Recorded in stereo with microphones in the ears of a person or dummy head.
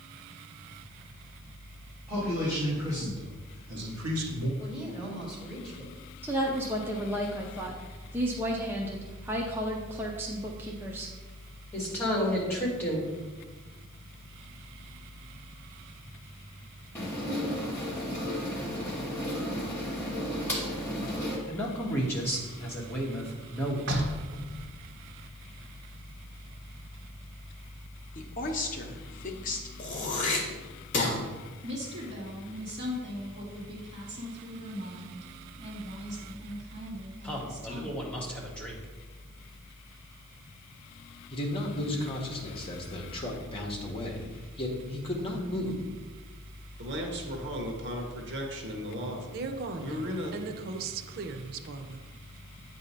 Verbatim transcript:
Population in Christendom has increased more. Well, he had almost reached it. So that was what they were like, I thought. These white-handed, high-collared clerks and bookkeepers. His tongue had tricked him. And Malcolm Regis, as at Weymouth, noted. The oyster fixed. Mister Bell is something of what would be passing through her mind, and wisely and kindly. Come, a little one must have a drink. He did not lose consciousness as the truck bounced away, yet he could not move. The lamps were hung upon a projection in the loft. They're gone, You're in a... and the coast's clear, Miss Barbara.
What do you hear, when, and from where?
2.1 s a man speaking: 5° right (ahead or behind), 2.5 m; by 4.5 s 75° right (ahead or behind), 1.4 m
4.6 s a woman speaking: centre (ahead or behind), 2.5 m
6.2 s a woman speaking: 10° right (ahead or behind), 0.6 m
11.7 s a woman speaking: 15° left (ahead or behind), 1.7 m
16.9 s dishes clattering: 15° left (ahead or behind), 1.3 m
21.5 s a man speaking: 10° left (ahead or behind), 1.2 m
23.9 s knocking: 70° right (ahead or behind), 1.3 m
28.1 s a woman speaking: 40° left (ahead or behind), 0.8 m
29.8 s throat clearing: 40° left (ahead or behind), 1.0 m
31.6 s a woman speaking: 35° right (ahead or behind), 2.5 m
37.2 s a man speaking: 10° left (ahead or behind), 1.3 m
41.3 s a man speaking: 30° left (ahead or behind), 1.0 m
46.8 s a man speaking: 60° right (ahead or behind), 1.0 m
49.3 s a woman speaking: 50° right (ahead or behind), 0.6 m